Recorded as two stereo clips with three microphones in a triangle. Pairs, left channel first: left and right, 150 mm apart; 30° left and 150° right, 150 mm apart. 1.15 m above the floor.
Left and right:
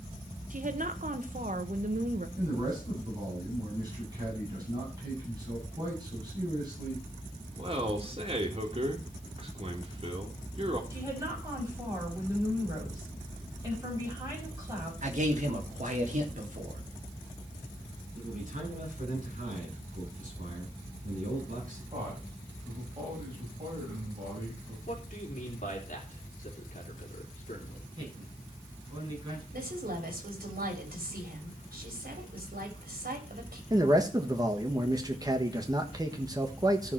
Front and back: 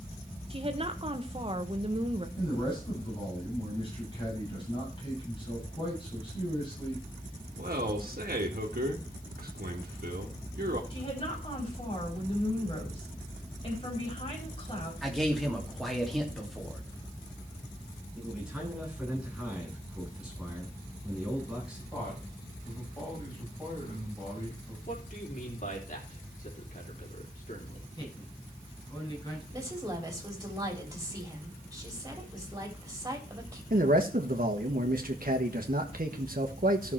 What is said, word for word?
She had not gone far when the moon rose. In the rest of the volume, where Mister Caddy does not take himself quite so seriously. Well, say, Hooker, exclaimed Phil, you're a... She had not gone far when the moon rose, and from behind the cloud... I gave him a quiet hint before. It will be time enough for them to hide, quoth the squire, when the old bucks... But, if a fog is required in the body... What do you mean by that? Said the caterpillar sternly. Peyton, only grant... Missus Levis was delighted to see him. She said it was like the sight of a... In the rest of the volume, where Mister Caddy does not take himself quite so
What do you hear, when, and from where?
0.5 s a woman speaking: 105° right, 1.3 m
2.4 s a man speaking: 30° right, 8 m
7.6 s a man speaking: 140° right, 1.7 m
10.9 s a woman speaking: 25° right, 6.5 m
15.0 s a man speaking: 60° right, 2.5 m
18.1 s a man speaking: 65° right, 9 m
21.9 s a man speaking: 40° right, 9.5 m
24.9 s a man speaking: 60° left, 3.5 m
28.0 s a man speaking: 30° right, 9.5 m
29.5 s a woman speaking: 80° right, 3.5 m
33.7 s a man speaking: 155° right, 1.4 m